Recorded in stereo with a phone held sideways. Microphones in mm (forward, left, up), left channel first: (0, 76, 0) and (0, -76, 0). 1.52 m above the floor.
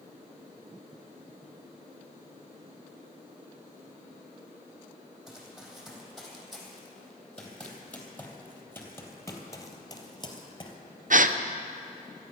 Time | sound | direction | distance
5.3 | running footsteps | 5° right (ahead or behind) | 4 m
11.1 | a gasp | 60° right (ahead or behind) | 0.6 m